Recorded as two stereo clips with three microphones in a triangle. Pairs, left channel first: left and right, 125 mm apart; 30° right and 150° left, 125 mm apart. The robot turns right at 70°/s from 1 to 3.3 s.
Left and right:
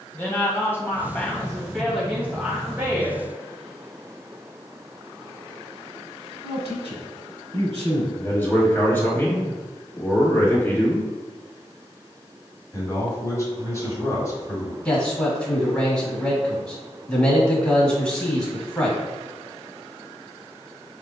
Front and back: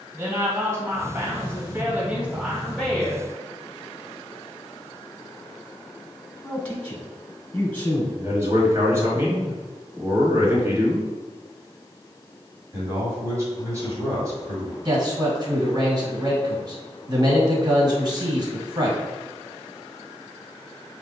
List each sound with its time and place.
0.1 s a woman speaking: 125° left, 1.5 m; by 3.3 s 75° right, 1.5 m
6.4 s a man speaking: 100° right, 1.6 m
8.2 s a man speaking: 135° left, 1.2 m
12.7 s a man speaking: 125° left, 1.7 m
14.8 s a man speaking: 165° left, 1.6 m